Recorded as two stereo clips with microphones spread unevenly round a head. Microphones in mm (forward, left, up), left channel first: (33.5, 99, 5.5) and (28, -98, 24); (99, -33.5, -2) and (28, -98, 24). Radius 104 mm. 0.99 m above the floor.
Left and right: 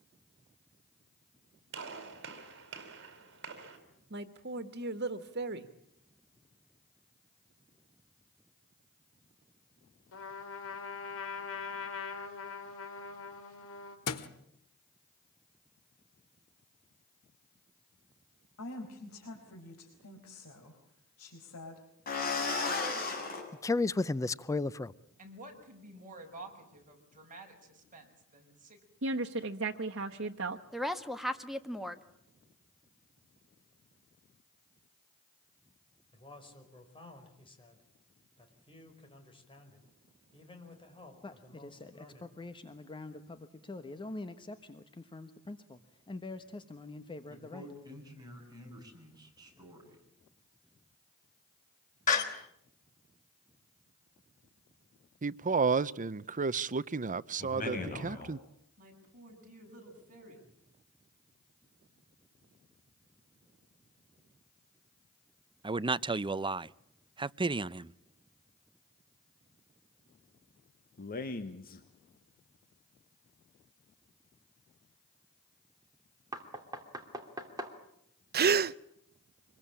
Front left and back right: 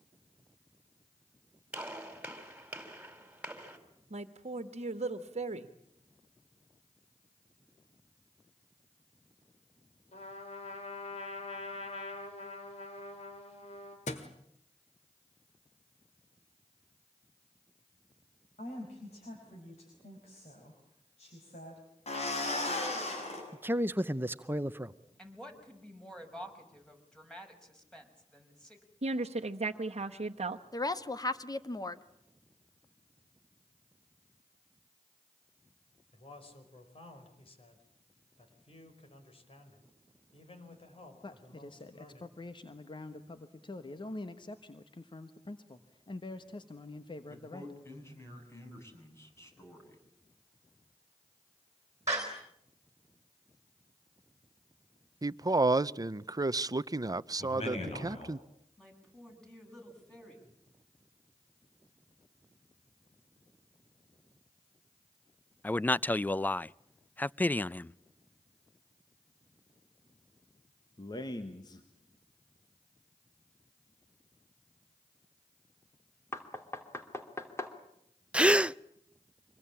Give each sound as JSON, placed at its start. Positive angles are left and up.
{"t": 1.7, "sound": "a gunshot", "azimuth_deg": -60, "distance_m": 4.5}
{"t": 4.1, "sound": "a man speaking", "azimuth_deg": -135, "distance_m": 1.3}
{"t": 10.1, "sound": "a trumpet", "azimuth_deg": 75, "distance_m": 3.5}
{"t": 14.1, "sound": "a thud", "azimuth_deg": 80, "distance_m": 1.4}
{"t": 18.6, "sound": "a woman speaking", "azimuth_deg": 80, "distance_m": 4.5}
{"t": 22.1, "sound": "a drill", "azimuth_deg": 45, "distance_m": 8.0}
{"t": 23.5, "sound": "a man speaking", "azimuth_deg": 140, "distance_m": 0.5}
{"t": 25.2, "sound": "a woman speaking", "azimuth_deg": -40, "distance_m": 6.0}
{"t": 29.0, "sound": "a woman speaking", "azimuth_deg": -125, "distance_m": 1.0}
{"t": 30.7, "sound": "a woman speaking", "azimuth_deg": 0, "distance_m": 1.6}
{"t": 36.1, "sound": "a man speaking", "azimuth_deg": 25, "distance_m": 5.5}
{"t": 41.2, "sound": "a man speaking", "azimuth_deg": 25, "distance_m": 1.3}
{"t": 47.3, "sound": "a man speaking", "azimuth_deg": -20, "distance_m": 8.0}
{"t": 52.1, "sound": "a door slam", "azimuth_deg": 145, "distance_m": 3.5}
{"t": 55.2, "sound": "a man speaking", "azimuth_deg": -90, "distance_m": 0.6}
{"t": 57.4, "sound": "a man speaking", "azimuth_deg": 40, "distance_m": 8.0}
{"t": 58.8, "sound": "a man speaking", "azimuth_deg": -40, "distance_m": 9.5}
{"t": 65.6, "sound": "a man speaking", "azimuth_deg": -25, "distance_m": 0.5}
{"t": 71.0, "sound": "a man speaking", "azimuth_deg": 60, "distance_m": 1.2}
{"t": 76.3, "sound": "knocking", "azimuth_deg": -20, "distance_m": 3.0}
{"t": 78.3, "sound": "a gasp", "azimuth_deg": -50, "distance_m": 0.5}